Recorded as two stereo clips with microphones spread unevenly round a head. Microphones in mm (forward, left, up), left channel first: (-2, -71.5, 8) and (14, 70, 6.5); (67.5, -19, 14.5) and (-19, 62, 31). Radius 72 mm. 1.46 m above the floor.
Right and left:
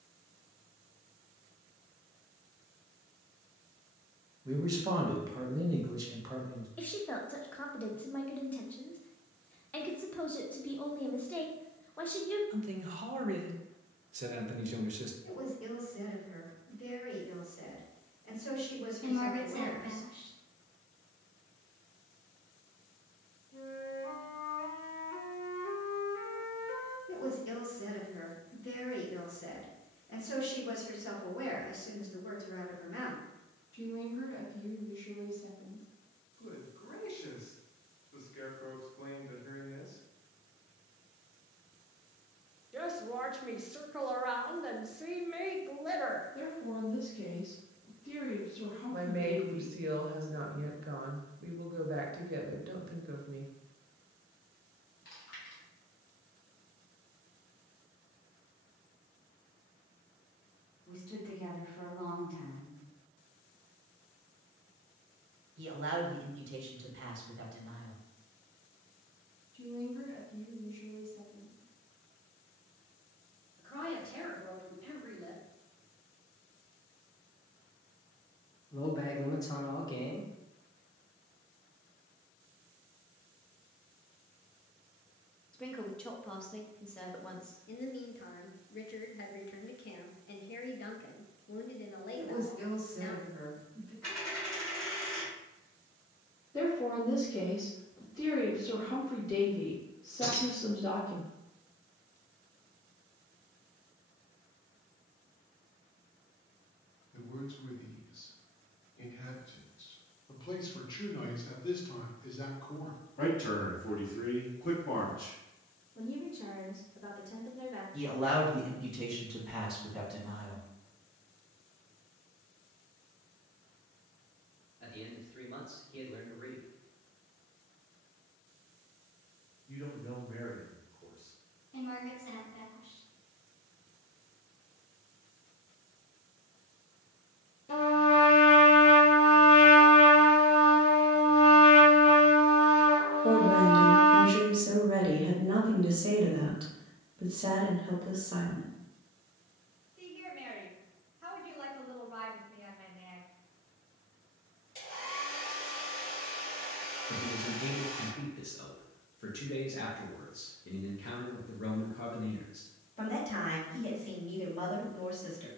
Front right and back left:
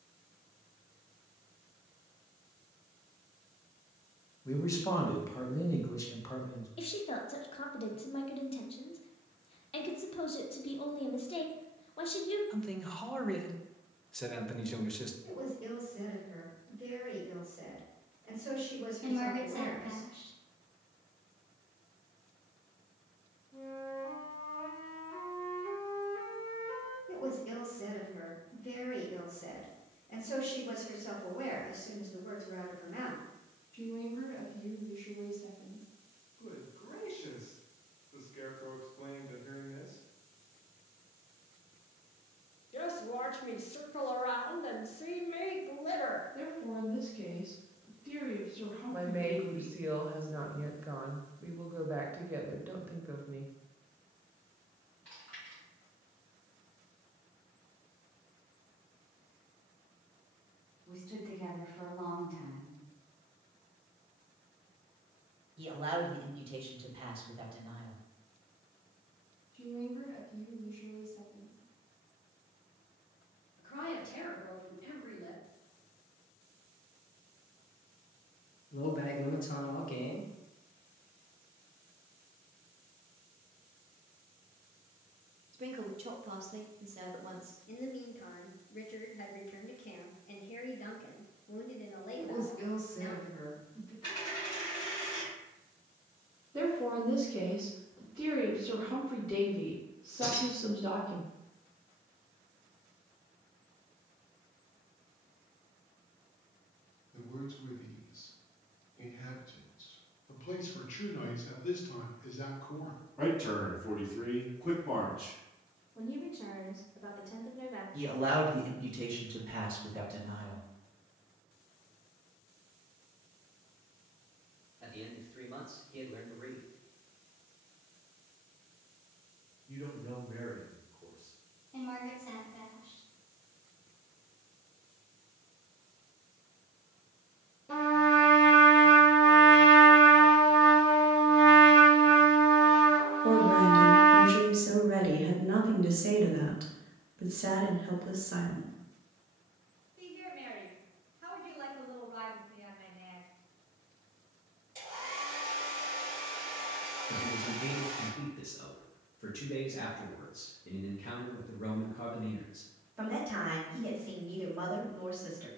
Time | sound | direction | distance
4.5 | a man speaking | 20° left | 0.7 m
6.8 | a woman speaking | 20° right | 0.5 m
12.5 | a man speaking | 40° left | 0.5 m
15.2 | a woman speaking | 145° right | 2.0 m
19.0 | a woman speaking | 130° right | 1.9 m
23.5 | a flute | 120° right | 0.5 m
27.1 | a woman speaking | 90° right | 1.0 m
33.7 | a woman speaking | 115° right | 1.3 m
36.4 | a man speaking | 80° right | 0.9 m
42.7 | a woman speaking | 5° right | 0.5 m
46.3 | a woman speaking | 140° right | 1.0 m
48.9 | a woman speaking | 65° left | 0.6 m
55.0 | chewing | 125° right | 1.4 m
60.9 | a woman speaking | 155° right | 1.1 m
65.6 | a man speaking | 90° left | 0.8 m
69.5 | a woman speaking | 100° right | 1.5 m
73.6 | a woman speaking | 15° right | 0.8 m
78.7 | a man speaking | 30° right | 0.7 m
85.5 | a woman speaking | straight behind | 0.5 m
87.7 | a woman speaking | 75° right | 0.6 m
92.2 | a woman speaking | 110° right | 2.0 m
94.0 | a dropped coin | 15° right | 1.3 m
96.5 | a woman speaking | 165° right | 1.5 m
100.2 | keys jangling | 95° right | 1.4 m
107.1 | a man speaking | 100° right | 1.3 m
110.3 | a man speaking | 35° right | 0.7 m
113.2 | a man speaking | 135° right | 1.7 m
116.0 | a woman speaking | 110° right | 1.7 m
117.9 | a man speaking | 170° left | 1.1 m
124.8 | a man speaking | 145° right | 1.6 m
129.7 | a man speaking | 115° right | 1.9 m
131.7 | a woman speaking | 115° right | 1.9 m
137.7 | a trumpet | 130° right | 0.6 m
143.2 | a woman speaking | 145° left | 0.7 m
150.0 | a woman speaking | 170° left | 1.0 m
154.8 | a hair dryer | 160° right | 1.7 m
157.1 | a man speaking | 85° right | 0.5 m
163.0 | a woman speaking | 145° right | 1.1 m